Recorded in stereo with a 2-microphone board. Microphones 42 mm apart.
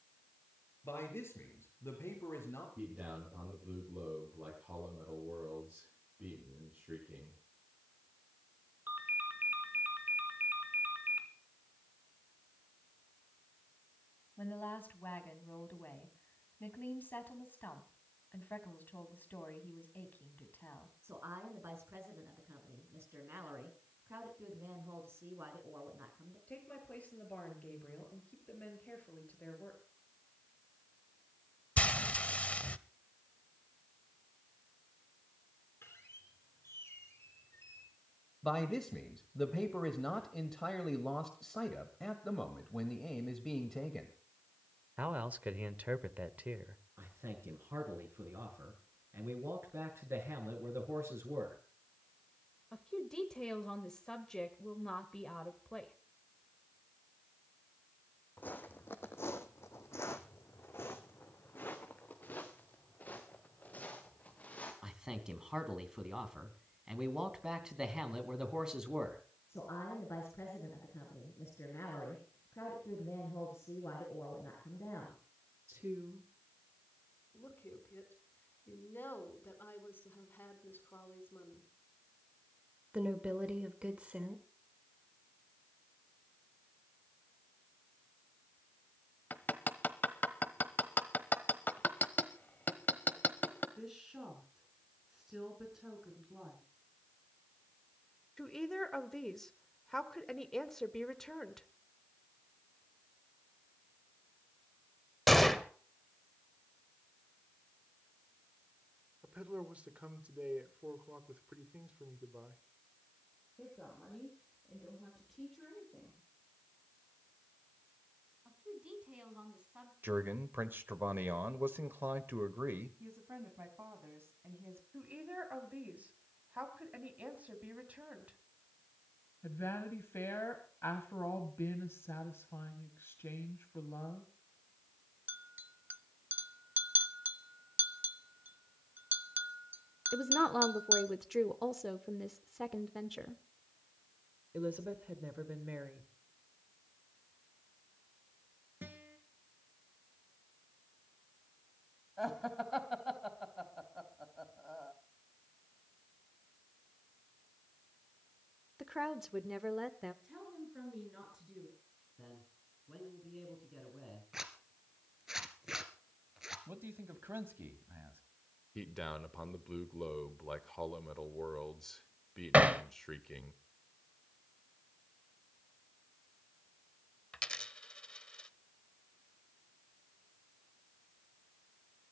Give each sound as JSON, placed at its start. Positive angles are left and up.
{"t": 0.8, "sound": "a man speaking", "side_deg": 65, "distance_m": 7.0}
{"t": 2.8, "sound": "a man speaking", "side_deg": -35, "distance_m": 8.5}
{"t": 8.9, "sound": "a ringtone", "side_deg": -45, "distance_m": 2.5}
{"t": 14.4, "sound": "a woman speaking", "side_deg": 45, "distance_m": 3.0}
{"t": 21.0, "sound": "a woman speaking", "side_deg": -60, "distance_m": 6.0}
{"t": 26.5, "sound": "a woman speaking", "side_deg": 30, "distance_m": 6.0}
{"t": 31.8, "sound": "frying", "side_deg": 35, "distance_m": 0.8}
{"t": 35.8, "sound": "a squeak", "side_deg": 75, "distance_m": 4.0}
{"t": 38.4, "sound": "a man speaking", "side_deg": 10, "distance_m": 1.6}
{"t": 45.0, "sound": "a man speaking", "side_deg": -35, "distance_m": 1.1}
{"t": 47.0, "sound": "a man speaking", "side_deg": -70, "distance_m": 7.0}
{"t": 52.7, "sound": "a woman speaking", "side_deg": 15, "distance_m": 1.2}
{"t": 58.4, "sound": "footsteps", "side_deg": 40, "distance_m": 1.4}
{"t": 64.8, "sound": "a man speaking", "side_deg": -15, "distance_m": 2.5}
{"t": 69.5, "sound": "a woman speaking", "side_deg": 75, "distance_m": 6.5}
{"t": 75.7, "sound": "a woman speaking", "side_deg": -75, "distance_m": 6.5}
{"t": 77.3, "sound": "a woman speaking", "side_deg": 50, "distance_m": 3.5}
{"t": 82.9, "sound": "a woman speaking", "side_deg": -30, "distance_m": 1.4}
{"t": 89.3, "sound": "hammering", "side_deg": 45, "distance_m": 1.1}
{"t": 93.8, "sound": "a woman speaking", "side_deg": -10, "distance_m": 5.5}
{"t": 98.4, "sound": "a woman speaking", "side_deg": 10, "distance_m": 1.2}
{"t": 105.3, "sound": "a gunshot", "side_deg": 0, "distance_m": 1.3}
{"t": 109.2, "sound": "a man speaking", "side_deg": -30, "distance_m": 1.5}
{"t": 113.6, "sound": "a woman speaking", "side_deg": 5, "distance_m": 9.0}
{"t": 118.5, "sound": "a woman speaking", "side_deg": -25, "distance_m": 4.5}
{"t": 120.0, "sound": "a man speaking", "side_deg": -50, "distance_m": 1.2}
{"t": 123.0, "sound": "a woman speaking", "side_deg": -60, "distance_m": 4.0}
{"t": 124.9, "sound": "a woman speaking", "side_deg": -35, "distance_m": 3.5}
{"t": 129.4, "sound": "a woman speaking", "side_deg": 65, "distance_m": 2.0}
{"t": 135.3, "sound": "a clink", "side_deg": -45, "distance_m": 0.6}
{"t": 140.1, "sound": "a woman speaking", "side_deg": -5, "distance_m": 0.8}
{"t": 144.5, "sound": "a woman speaking", "side_deg": -35, "distance_m": 1.4}
{"t": 148.8, "sound": "a guitar", "side_deg": -50, "distance_m": 2.5}
{"t": 152.2, "sound": "laughter", "side_deg": -5, "distance_m": 3.0}
{"t": 158.8, "sound": "a woman speaking", "side_deg": -10, "distance_m": 0.8}
{"t": 160.2, "sound": "a woman speaking", "side_deg": -15, "distance_m": 6.5}
{"t": 162.2, "sound": "a man speaking", "side_deg": 0, "distance_m": 6.0}
{"t": 164.3, "sound": "a zipper", "side_deg": -10, "distance_m": 1.7}
{"t": 166.7, "sound": "a man speaking", "side_deg": -55, "distance_m": 2.5}
{"t": 168.8, "sound": "a man speaking", "side_deg": 10, "distance_m": 1.0}
{"t": 172.5, "sound": "hammering", "side_deg": -35, "distance_m": 0.9}
{"t": 177.3, "sound": "a dropped coin", "side_deg": 20, "distance_m": 0.7}